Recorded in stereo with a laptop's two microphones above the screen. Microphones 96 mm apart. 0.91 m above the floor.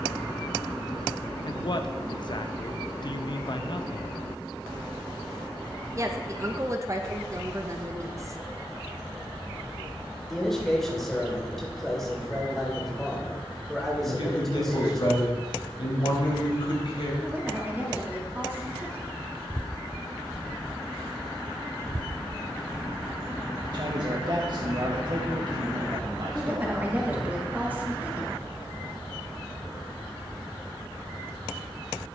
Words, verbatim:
And what, exactly, do you mean by nothing? Yes, the uncle a trifle younger than the niece. The initiation ceremony took place on Friday night at the bar, where I was Perché admitted to a Dimples series of. read and wondering if you could care. Well, inevitably it falls naturally. Chinese art depths and the art of figure became a part of my Well, story. inevitably it falls naturally.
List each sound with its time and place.
1.4 s a man speaking: 50° left (ahead or behind), 0.7 m
6.0 s a woman speaking: 30° right (ahead or behind), 0.8 m
10.3 s a man speaking: 5° left (ahead or behind), 3.5 m
14.0 s a man speaking: 55° left (ahead or behind), 4 m
17.2 s a woman speaking: 20° right (ahead or behind), 1.8 m
23.7 s a man speaking: 50° right (ahead or behind), 1.0 m
26.3 s a woman speaking: 15° right (ahead or behind), 1.6 m